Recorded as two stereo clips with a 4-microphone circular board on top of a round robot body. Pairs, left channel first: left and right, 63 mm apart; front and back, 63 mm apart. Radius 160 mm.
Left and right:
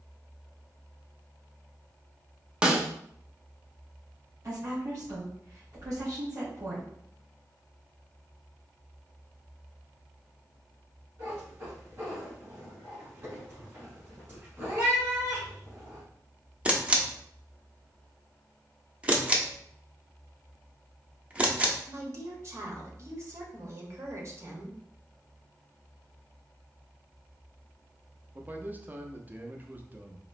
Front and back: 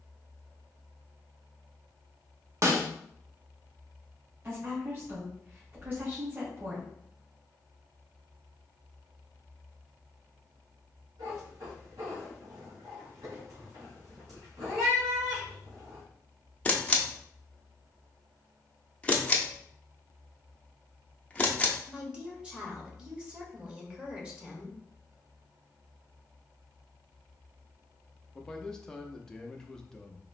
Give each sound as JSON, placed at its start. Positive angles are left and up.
{"t": 2.6, "sound": "a snare drum", "azimuth_deg": -160, "distance_m": 1.1}
{"t": 4.4, "sound": "a woman speaking", "azimuth_deg": -125, "distance_m": 2.5}
{"t": 11.2, "sound": "a cat meowing", "azimuth_deg": -155, "distance_m": 2.0}
{"t": 16.6, "sound": "a camera shutter", "azimuth_deg": -45, "distance_m": 1.1}
{"t": 21.9, "sound": "a woman speaking", "azimuth_deg": -110, "distance_m": 1.6}
{"t": 28.4, "sound": "a man speaking", "azimuth_deg": -70, "distance_m": 0.9}